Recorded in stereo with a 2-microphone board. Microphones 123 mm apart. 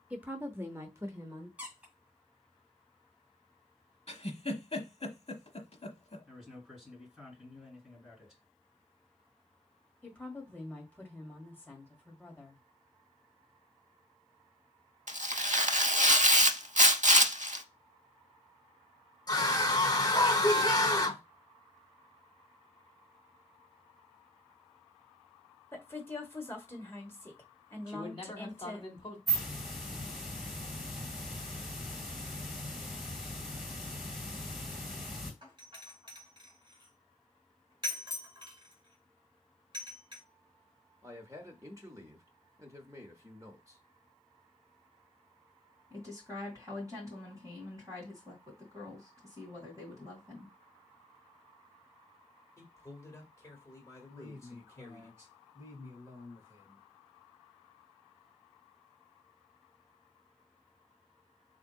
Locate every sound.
0.1 s a woman speaking: 10° right (ahead or behind), 0.8 m; by 1.5 s 20° right (ahead or behind), 1.1 m
1.6 s a squeak: 10° right (ahead or behind), 1.8 m
4.1 s a giggle: 55° left (ahead or behind), 1.0 m
6.3 s a man speaking: centre (ahead or behind), 3 m
10.0 s a woman speaking: 15° left (ahead or behind), 2 m
15.1 s tearing paper: 70° right (ahead or behind), 0.5 m
19.3 s a scream: 30° left (ahead or behind), 1.1 m
25.7 s a woman speaking: 20° left (ahead or behind), 1.5 m
27.9 s a man speaking: 25° left (ahead or behind), 1.6 m
29.3 s a hiss: centre (ahead or behind), 3 m
35.4 s a doorbell: 35° right (ahead or behind), 2 m
41.0 s a man speaking: 25° right (ahead or behind), 0.9 m
45.9 s a woman speaking: 25° right (ahead or behind), 2 m
52.6 s a man speaking: 25° left (ahead or behind), 1.9 m
54.1 s a man speaking: 20° right (ahead or behind), 2.0 m